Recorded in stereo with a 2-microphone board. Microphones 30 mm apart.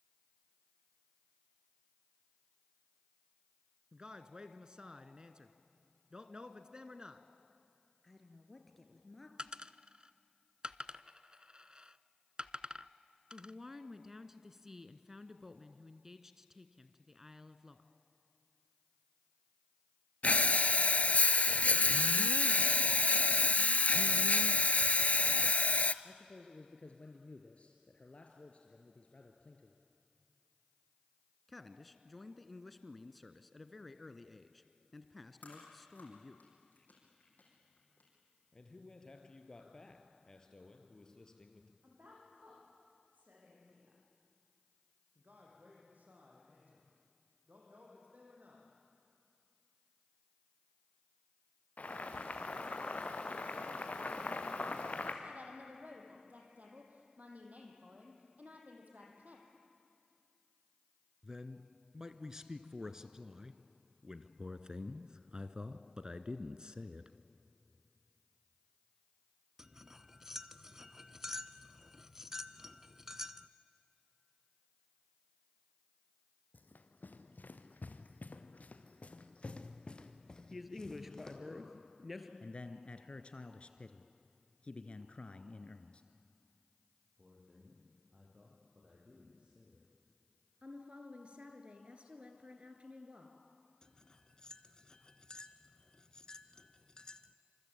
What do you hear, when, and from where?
3.9 s a man speaking: 30° right (ahead or behind), 1.4 m
8.0 s a woman speaking: 5° left (ahead or behind), 2.5 m
9.4 s a dropped coin: 30° right (ahead or behind), 0.5 m
13.3 s a woman speaking: 10° right (ahead or behind), 1.2 m
20.2 s breathing: 55° left (ahead or behind), 0.7 m
26.0 s a man speaking: 45° left (ahead or behind), 1.9 m
31.5 s a man speaking: 5° left (ahead or behind), 1.2 m
35.4 s chewing: 70° left (ahead or behind), 6.5 m
38.5 s a man speaking: 25° left (ahead or behind), 3 m
41.8 s a woman speaking: 80° right, 9.5 m
45.1 s a man speaking: 65° right (ahead or behind), 6.5 m
51.8 s boiling: 55° left (ahead or behind), 3 m
55.2 s a woman speaking: 60° right (ahead or behind), 5.5 m
61.2 s a man speaking: 20° right (ahead or behind), 1.3 m
64.4 s a man speaking: 25° right (ahead or behind), 1.2 m
69.6 s cutlery clinking: 15° right (ahead or behind), 0.6 m
76.5 s running footsteps: 80° left, 2.5 m; by 81.4 s 20° left (ahead or behind), 3.5 m
80.5 s a man speaking: 5° right (ahead or behind), 2.5 m
82.4 s a man speaking: 40° left (ahead or behind), 1.6 m
87.2 s a man speaking: 40° right (ahead or behind), 6 m
90.6 s a woman speaking: 45° right (ahead or behind), 2.5 m
93.8 s cutlery clinking: 30° left (ahead or behind), 0.9 m